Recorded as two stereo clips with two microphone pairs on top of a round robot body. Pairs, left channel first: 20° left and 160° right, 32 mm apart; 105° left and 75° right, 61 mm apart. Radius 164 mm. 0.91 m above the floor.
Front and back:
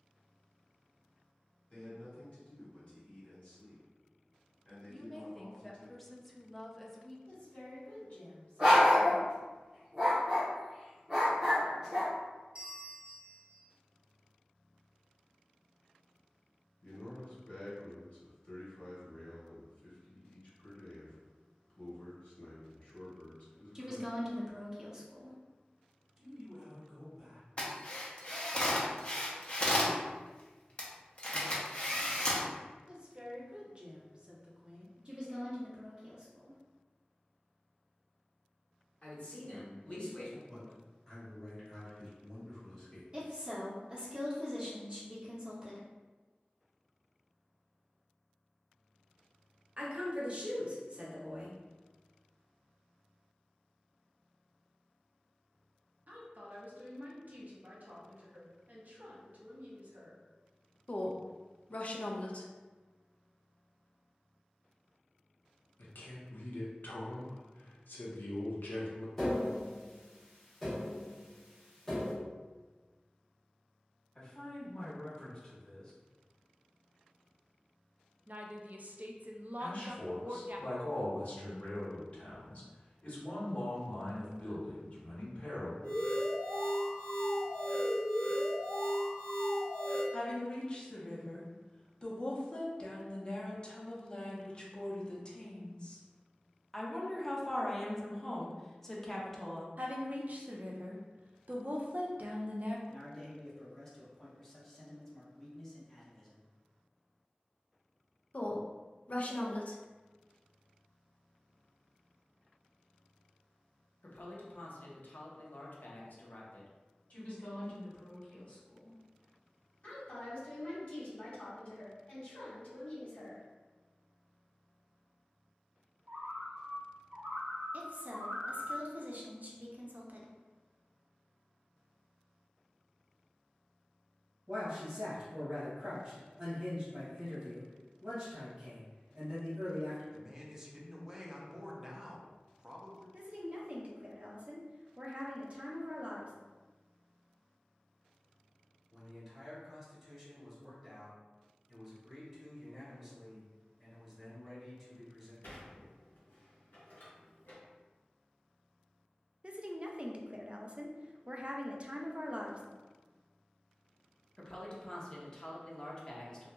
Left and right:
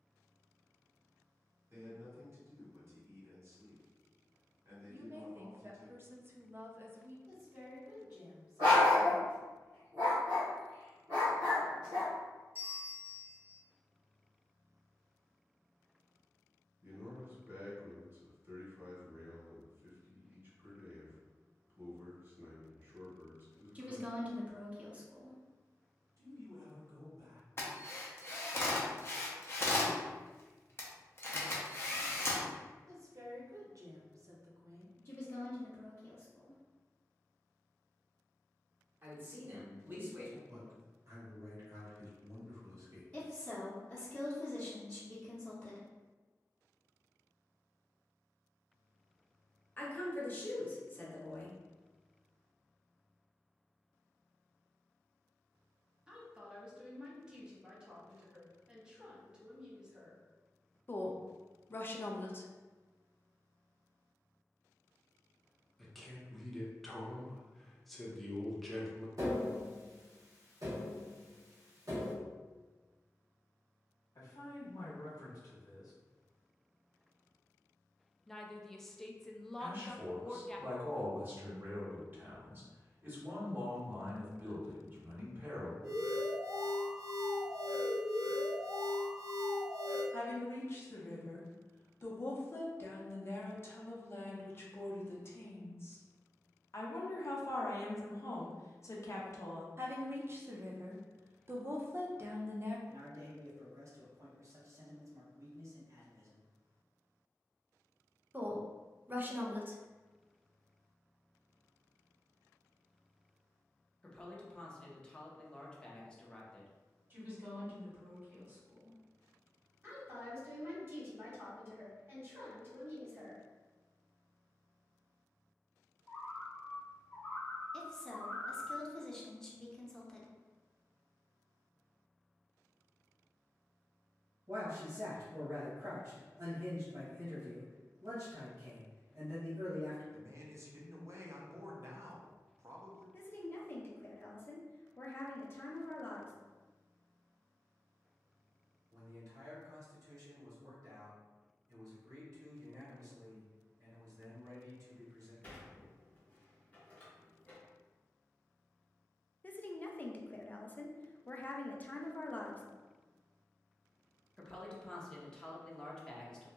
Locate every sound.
1.7 s a man speaking: 30° right, 1.6 m
4.9 s a woman speaking: 60° right, 0.6 m
7.3 s a woman speaking: 15° right, 1.2 m
8.6 s a dog barking: 85° right, 0.9 m
12.6 s a bell: 120° right, 0.8 m
16.8 s a man speaking: 20° right, 1.9 m
23.8 s a woman speaking: 115° right, 0.8 m
26.2 s a man speaking: 80° right, 1.6 m
27.6 s a drill: 70° left, 0.8 m
32.9 s a woman speaking: 100° right, 0.7 m
35.0 s a woman speaking: 145° left, 0.7 m
39.0 s a man speaking: 20° right, 1.3 m
40.5 s a man speaking: 50° right, 1.4 m
43.1 s a woman speaking: 155° left, 1.0 m
49.8 s a woman speaking: 155° left, 1.0 m
56.1 s a woman speaking: 150° right, 1.0 m
60.9 s a woman speaking: 60° left, 0.5 m
65.8 s a man speaking: 20° left, 0.7 m
69.2 s tapping: 55° right, 1.2 m
74.2 s a man speaking: 90° left, 1.2 m
78.3 s a woman speaking: 175° right, 0.5 m
79.6 s a man speaking: 15° right, 1.6 m
85.8 s an alarm: 30° right, 1.1 m
90.1 s a woman speaking: 75° left, 0.9 m
96.7 s a woman speaking: 100° left, 0.8 m
99.8 s a woman speaking: 125° right, 0.5 m
102.9 s a man speaking: 55° right, 1.1 m
108.3 s a woman speaking: 15° right, 0.6 m
114.0 s a woman speaking: 35° left, 0.7 m
117.1 s a woman speaking: 20° right, 1.8 m
119.8 s a woman speaking: 20° right, 1.7 m
126.1 s a bird: 170° left, 0.8 m
127.7 s a woman speaking: 175° right, 0.7 m
134.5 s a man speaking: 105° right, 0.9 m
140.1 s a man speaking: 90° right, 0.7 m
143.1 s a woman speaking: 155° left, 0.6 m
148.9 s a man speaking: 70° right, 1.6 m
155.4 s a sliding door: 45° left, 0.8 m
159.4 s a woman speaking: 160° left, 0.5 m
164.4 s a woman speaking: 55° left, 0.9 m